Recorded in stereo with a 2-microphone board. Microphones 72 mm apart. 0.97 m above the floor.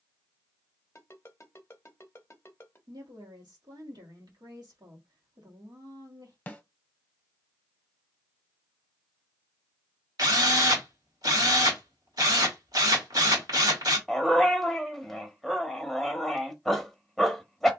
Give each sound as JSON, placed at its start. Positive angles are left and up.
{"t": 0.9, "sound": "a ringtone", "side_deg": 35, "distance_m": 1.0}
{"t": 2.9, "sound": "a woman speaking", "side_deg": -70, "distance_m": 1.6}
{"t": 6.5, "sound": "a snare drum", "side_deg": 20, "distance_m": 1.0}
{"t": 10.2, "sound": "a drill", "side_deg": -60, "distance_m": 1.9}
{"t": 14.1, "sound": "a dog barking", "side_deg": 0, "distance_m": 0.9}